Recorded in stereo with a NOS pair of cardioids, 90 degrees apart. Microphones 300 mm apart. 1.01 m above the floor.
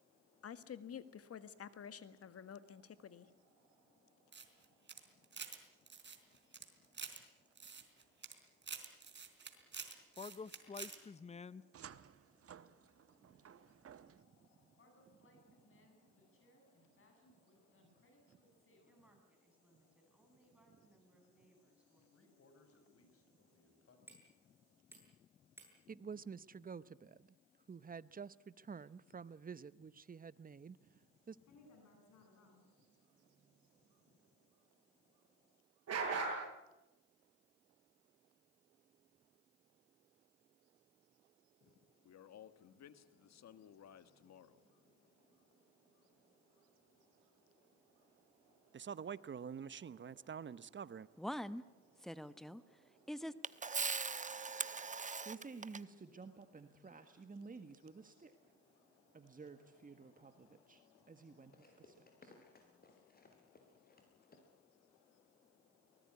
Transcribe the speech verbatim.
I stood mute before this apparition of remote antiquity. Fargo spliced his man. Fargo spliced his man to the chair in a fashion that would have done credit to a seal. Your market is limited only by the number of neighbors. Three quarters at least. It was Mister Gotobed, who had just returned from a visit which he had made. The Henry Dunbar was not alone. We are all convinced that the sun will rise tomorrow. They saw the white girl in the machine glance down and discover him. One, said Ojo, is a... They say he used to jump up and thrash even ladies with a stick, observed Fyodor Pavlovich as he went up the steps.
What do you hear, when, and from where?
0.4 s a woman speaking: 50° left, 1.7 m
4.3 s a camera shutter: 35° right, 4 m
10.2 s a man speaking: 20° left, 0.7 m
11.7 s a cupboard door: 50° right, 1.1 m
14.8 s a man speaking: 45° left, 9.5 m
18.9 s a woman speaking: 5° right, 8.5 m
22.1 s a man speaking: 50° left, 6.5 m
24.1 s hammering: 5° right, 9.5 m
25.9 s a woman speaking: 30° right, 0.9 m
31.5 s a woman speaking: 65° left, 9.5 m
35.9 s a dog barking: 55° right, 8.5 m
42.0 s a man speaking: 60° left, 1.7 m
48.7 s a man speaking: 40° right, 1.0 m
51.2 s a woman speaking: straight ahead, 0.9 m
53.4 s a camera shutter: 25° right, 1.0 m
55.2 s a woman speaking: 30° right, 1.7 m
61.5 s footsteps: 30° left, 6.5 m